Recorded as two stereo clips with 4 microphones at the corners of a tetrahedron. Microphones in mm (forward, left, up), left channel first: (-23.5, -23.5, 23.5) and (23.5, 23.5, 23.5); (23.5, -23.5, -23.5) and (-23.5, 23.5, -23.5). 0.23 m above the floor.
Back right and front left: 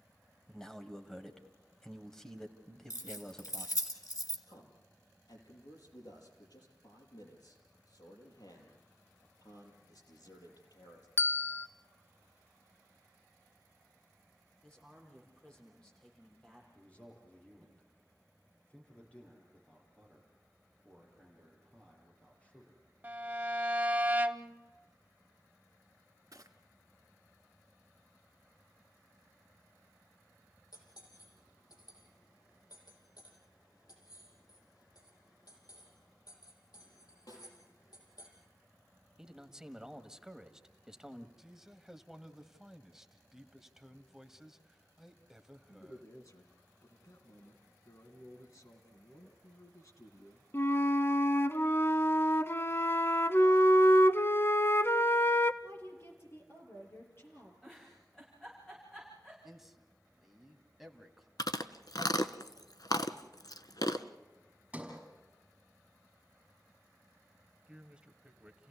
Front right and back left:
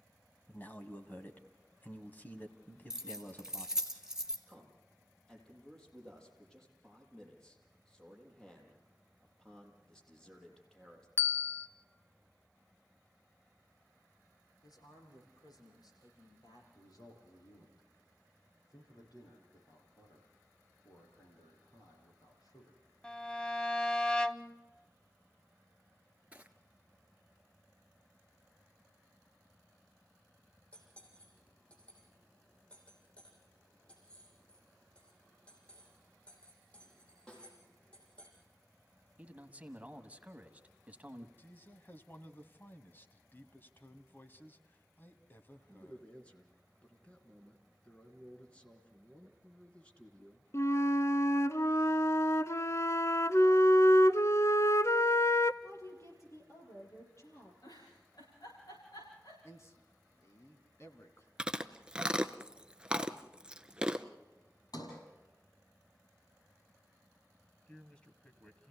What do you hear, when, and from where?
0.5 s a man speaking: 65° right, 1.7 m
2.9 s keys jangling: 145° right, 2.5 m
4.5 s a man speaking: 125° right, 6 m
11.2 s a bell: 90° right, 0.6 m
14.6 s a man speaking: 60° right, 7.5 m
16.8 s a man speaking: 65° right, 8 m
23.0 s a violin: 15° left, 0.9 m
26.3 s crushing: 70° left, 1.4 m
30.7 s cutlery clinking: 115° right, 6 m
37.3 s a snare drum: 125° right, 9 m
39.2 s a man speaking: 115° left, 1.3 m
41.4 s a man speaking: 35° right, 1.2 m
45.7 s a man speaking: 115° right, 3.5 m
50.5 s a flute: 85° right, 0.6 m
55.6 s a woman speaking: 90° right, 6.5 m
57.6 s a giggle: 60° right, 8 m
59.4 s a man speaking: 45° right, 2 m
61.4 s chewing: 150° right, 0.9 m
64.7 s a sliding door: 30° right, 5.5 m
67.7 s a man speaking: 5° right, 1.2 m